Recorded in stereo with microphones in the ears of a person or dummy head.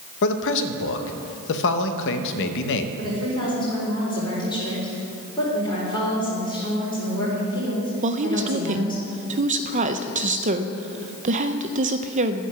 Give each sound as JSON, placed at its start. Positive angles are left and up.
{"t": 0.2, "sound": "a man speaking", "side_deg": 65, "distance_m": 0.8}
{"t": 3.0, "sound": "a woman speaking", "side_deg": 25, "distance_m": 4.5}
{"t": 8.0, "sound": "a woman speaking", "side_deg": -35, "distance_m": 0.5}